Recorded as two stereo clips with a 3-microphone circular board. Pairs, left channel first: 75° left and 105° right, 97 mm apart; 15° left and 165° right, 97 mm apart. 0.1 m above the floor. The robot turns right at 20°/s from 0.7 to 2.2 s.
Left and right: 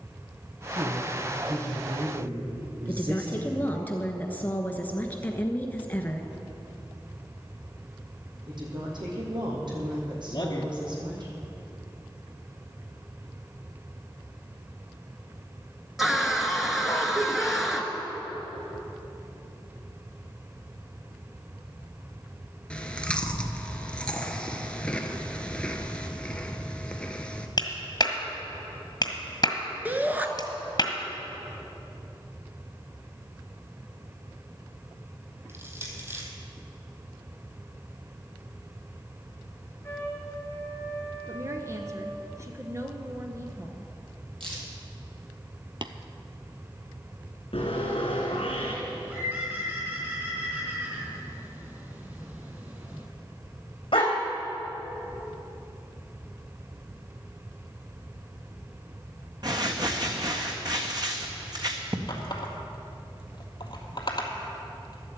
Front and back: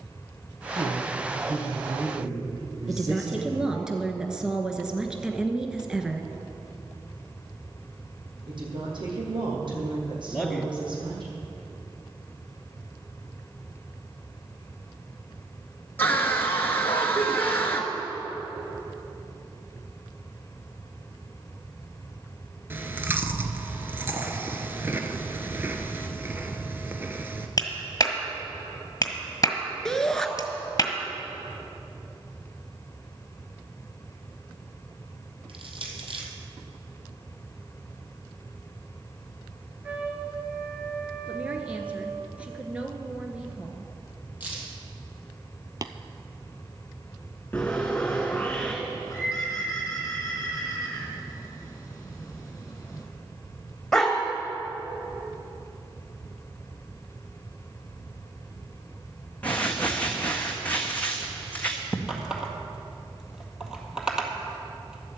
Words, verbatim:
It did not take him long to learn that Saul was as much an enemy as ever. It did not take him long to learn that Saul Love you. was as much. But Mary answered, she could no more leave home.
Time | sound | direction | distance
0.7 | a man speaking | 145° right | 3.5 m
2.9 | a woman speaking | 120° left | 1.2 m
8.5 | a woman speaking | 135° right | 3.5 m
10.3 | a man speaking | 100° left | 1.9 m
16.0 | a scream | 15° right | 1.1 m
22.7 | chewing | 145° left | 1.1 m
27.6 | a clap | 55° left | 1.5 m
29.9 | a shout | 60° right | 1.1 m
35.5 | crushing | 165° right | 2 m
39.8 | a trumpet | 125° left | 1.7 m
41.3 | a woman speaking | 100° right | 1.4 m
44.4 | a crack | 95° right | 4 m
45.8 | tapping | 120° right | 0.6 m
47.5 | sawing | 90° left | 2.5 m
48.8 | a bird | 40° right | 3 m
53.9 | a dog barking | 100° left | 3 m
59.4 | crumpling | 60° right | 1.6 m
62.1 | a running tap | 110° left | 1.8 m